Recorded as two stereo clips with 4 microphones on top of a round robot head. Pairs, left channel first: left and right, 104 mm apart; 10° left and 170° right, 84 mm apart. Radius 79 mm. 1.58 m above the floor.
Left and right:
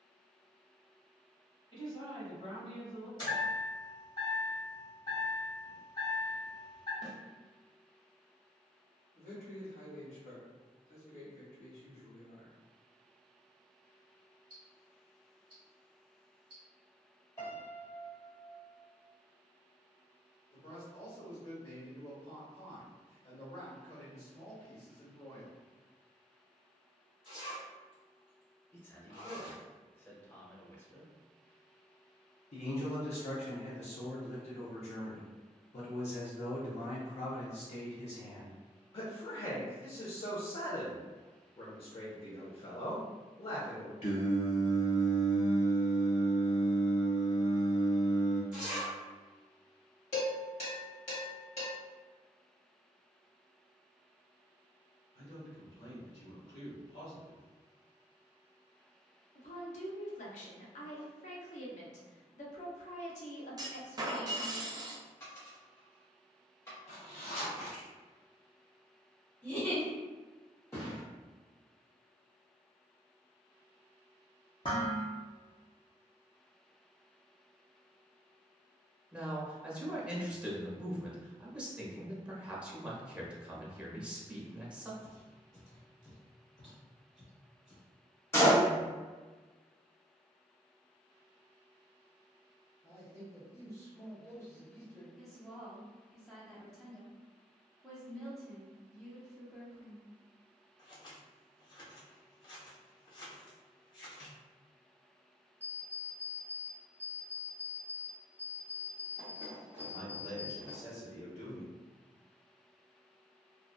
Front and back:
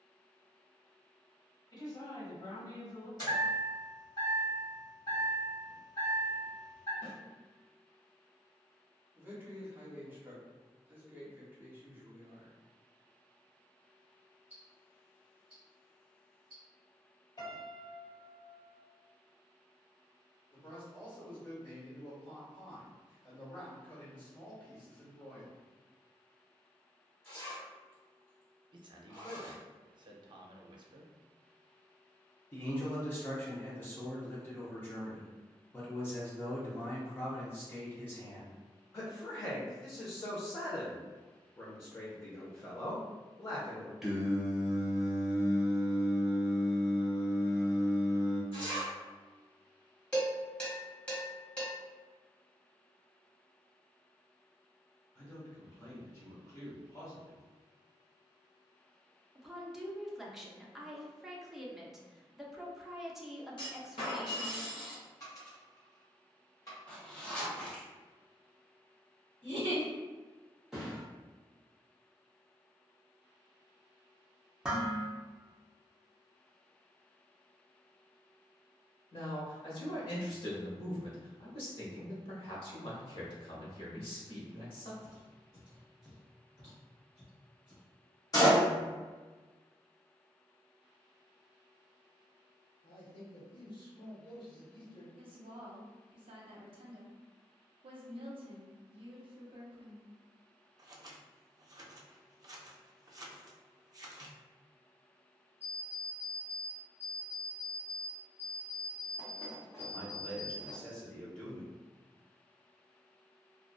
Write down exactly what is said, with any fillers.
It is I, the brownie of the wood. Victory is highway instructable, as great victories usually are. The breast also has been made into a pot pie, and the wrap cut into small pieces and broiled. "It's delicious," said Tom in a whisper. The angel of destruction had the sword lifted over Germany, but it was as though divine providence stayed his hand. "But Frank, this is so sudden," remonstrated the little fellow, laughing a little. "I don't complain that you are clearly positive." "Upon due reflection, I frankly admit the propriety of the explanation." Now, as you are interested in the movement, I was thinking that perhaps you might care to come and hear me speak next Sunday. I think a few small doses of Eastern... This wall, beside that rotunda, was Milton viewed through Berkeley. I pledge the necessity of doing it.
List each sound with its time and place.
1.7 s a woman speaking: 50° left, 1.5 m
3.2 s a chime: 50° left, 1.5 m
7.0 s a snare drum: straight ahead, 0.9 m
9.2 s a man speaking: 125° left, 1.0 m
14.5 s ticking: 110° right, 1.3 m
17.4 s a piano: 35° left, 1.5 m
20.5 s a man speaking: 60° left, 1.5 m
27.2 s a zipper: 65° left, 1.6 m
28.7 s a man speaking: 160° left, 0.6 m
32.5 s a man speaking: 75° left, 0.6 m
38.9 s a man speaking: 65° left, 0.6 m
44.0 s singing: 105° left, 1.3 m
48.5 s a zipper: 10° right, 1.1 m
50.1 s dishes clattering: 85° left, 1.6 m
55.1 s a man speaking: 60° left, 1.4 m
59.4 s a woman speaking: 100° left, 0.7 m
63.6 s a clunk: 35° right, 0.6 m
65.2 s a dropped coin: 40° left, 1.0 m
66.9 s a zipper: 85° left, 0.8 m
69.4 s a giggle: 30° left, 1.6 m
70.7 s a thud: 115° left, 0.8 m
74.6 s dishes clattering: 115° left, 0.6 m
79.1 s a man speaking: 10° right, 0.9 m
85.0 s footsteps: 140° left, 1.7 m; by 87.9 s 15° right, 1.7 m
88.3 s a door slam: 30° left, 0.9 m
92.8 s a man speaking: 30° left, 1.3 m
95.2 s a woman speaking: 175° left, 0.6 m
100.8 s scissors: 145° left, 0.5 m
105.6 s an alarm clock: 40° right, 0.9 m
109.8 s a man speaking: 85° left, 1.1 m